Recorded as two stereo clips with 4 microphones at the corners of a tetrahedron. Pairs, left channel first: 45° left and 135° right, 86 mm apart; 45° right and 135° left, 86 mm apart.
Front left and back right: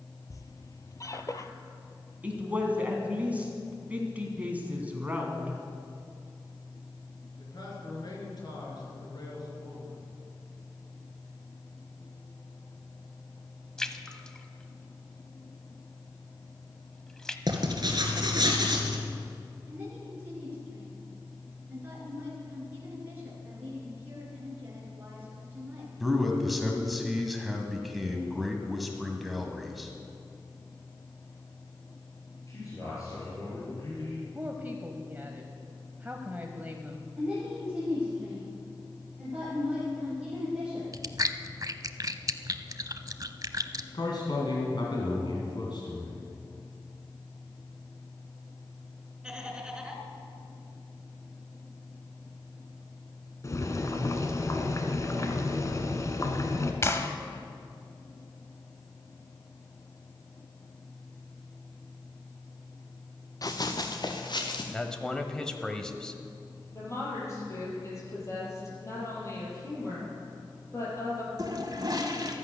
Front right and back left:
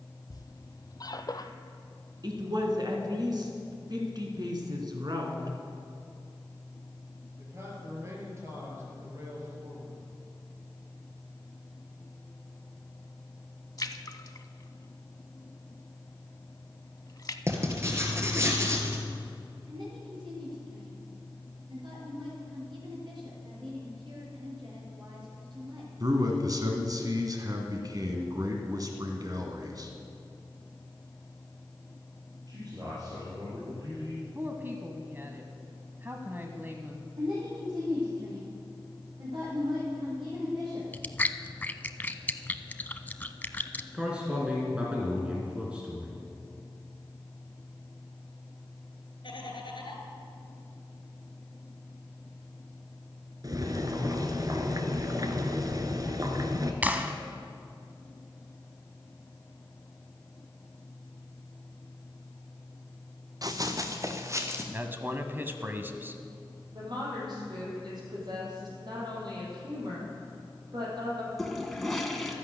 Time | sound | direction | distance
0.3 | a squeak | 5° right | 0.8 m
2.2 | a woman speaking | 155° left | 2.5 m
7.4 | a man speaking | 80° left | 4.5 m
13.8 | a splash | 35° right | 0.7 m
17.5 | writing | 165° right | 2 m
19.7 | a woman speaking | 160° left | 4 m
26.0 | a man speaking | 135° left | 2.0 m
32.5 | a man speaking | 95° left | 4.5 m
34.4 | a woman speaking | 175° left | 1.1 m
37.2 | a woman speaking | 135° left | 6 m
40.9 | chewing | 105° right | 0.6 m
43.9 | a man speaking | 60° left | 2.5 m
49.2 | laughter | 55° right | 2.5 m
53.4 | boiling | 95° left | 1.3 m
56.8 | a clap | 80° left | 1.0 m
63.4 | running footsteps | 90° left | 1.6 m
64.7 | a man speaking | 120° left | 1.0 m
66.7 | a woman speaking | 100° left | 6 m
71.4 | a toilet flushing | 135° right | 1.6 m